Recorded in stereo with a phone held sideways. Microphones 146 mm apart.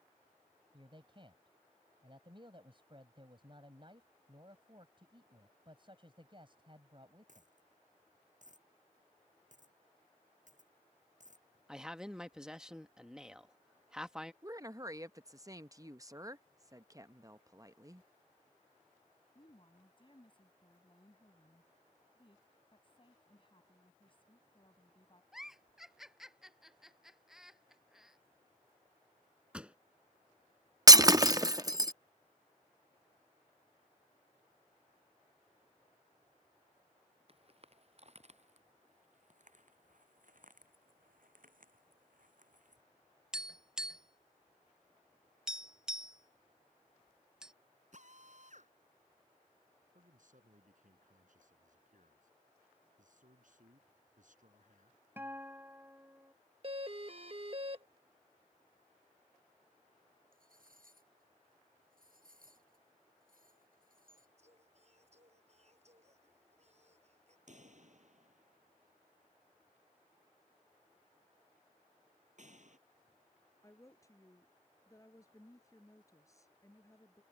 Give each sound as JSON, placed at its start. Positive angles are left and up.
{"t": 0.7, "sound": "a man speaking", "side_deg": -35}
{"t": 7.3, "sound": "a dropped coin", "side_deg": -60}
{"t": 11.7, "sound": "a man speaking", "side_deg": -5}
{"t": 14.4, "sound": "a woman speaking", "side_deg": -25}
{"t": 19.4, "sound": "a woman speaking", "side_deg": 35}
{"t": 25.3, "sound": "a giggle", "side_deg": -5}
{"t": 29.5, "sound": "a pop", "side_deg": -10}
{"t": 30.9, "sound": "breaking glass", "side_deg": -25}
{"t": 37.3, "sound": "footsteps", "side_deg": -45}
{"t": 43.3, "sound": "tapping", "side_deg": -5}
{"t": 47.9, "sound": "a drill", "side_deg": -55}
{"t": 50.0, "sound": "a man speaking", "side_deg": -65}
{"t": 55.2, "sound": "a guitar", "side_deg": -15}
{"t": 56.6, "sound": "a doorbell", "side_deg": -40}
{"t": 60.3, "sound": "cutlery clinking", "side_deg": -80}
{"t": 64.4, "sound": "singing", "side_deg": -50}
{"t": 67.5, "sound": "a pop", "side_deg": -55}
{"t": 73.6, "sound": "a woman speaking", "side_deg": 20}